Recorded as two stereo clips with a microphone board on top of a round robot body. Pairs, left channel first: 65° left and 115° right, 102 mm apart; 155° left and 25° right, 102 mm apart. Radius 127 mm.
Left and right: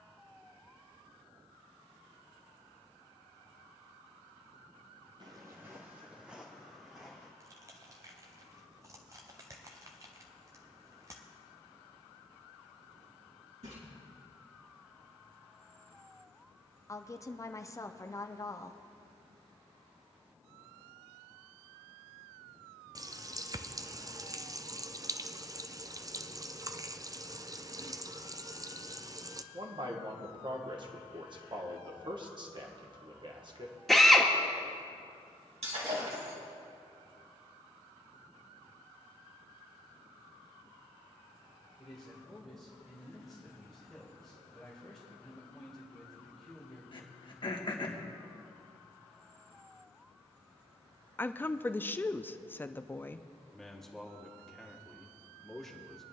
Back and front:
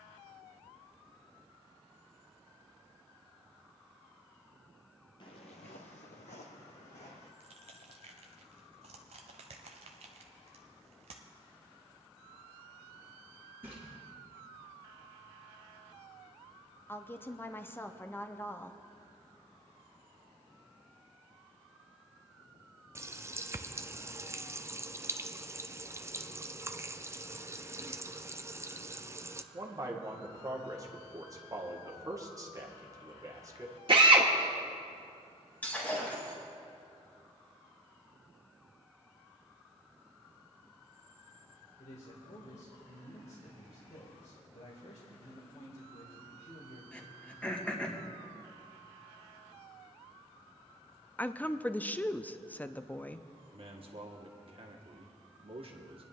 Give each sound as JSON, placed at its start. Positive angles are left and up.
{"t": 5.2, "sound": "footsteps", "azimuth_deg": -160, "distance_m": 0.7}
{"t": 7.4, "sound": "crushing", "azimuth_deg": -50, "distance_m": 0.5}
{"t": 13.6, "sound": "a splash", "azimuth_deg": -95, "distance_m": 4.0}
{"t": 16.9, "sound": "a woman speaking", "azimuth_deg": 100, "distance_m": 0.9}
{"t": 22.9, "sound": "a running tap", "azimuth_deg": -75, "distance_m": 0.7}
{"t": 29.5, "sound": "a man speaking", "azimuth_deg": -75, "distance_m": 1.7}
{"t": 33.9, "sound": "a drill", "azimuth_deg": -20, "distance_m": 1.9}
{"t": 35.6, "sound": "breaking glass", "azimuth_deg": -125, "distance_m": 3.5}
{"t": 41.8, "sound": "a man speaking", "azimuth_deg": 155, "distance_m": 2.5}
{"t": 46.9, "sound": "throat clearing", "azimuth_deg": 80, "distance_m": 1.6}
{"t": 51.2, "sound": "a woman speaking", "azimuth_deg": 105, "distance_m": 0.6}
{"t": 53.5, "sound": "a man speaking", "azimuth_deg": -20, "distance_m": 1.6}